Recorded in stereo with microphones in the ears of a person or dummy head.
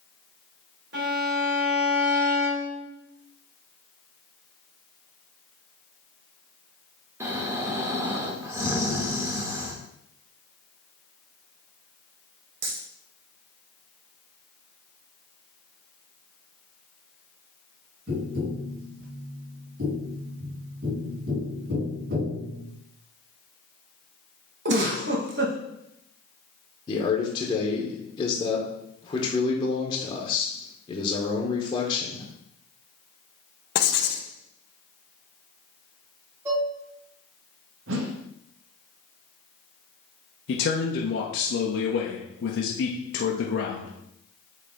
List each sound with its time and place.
0.9 s a violin: 70° right (ahead or behind), 3.5 m
7.2 s snoring: 15° right (ahead or behind), 1.4 m
12.6 s a dropped coin: 70° right (ahead or behind), 3 m
18.1 s tapping: 65° right (ahead or behind), 3 m
24.6 s a giggle: 70° right (ahead or behind), 1.5 m
26.9 s a man speaking: 15° left (ahead or behind), 1.2 m
33.8 s writing: 65° left (ahead or behind), 0.8 m
36.5 s dishes clattering: 20° right (ahead or behind), 2 m
37.9 s a whoosh: 80° right, 1.0 m
40.5 s a man speaking: 60° left (ahead or behind), 1.0 m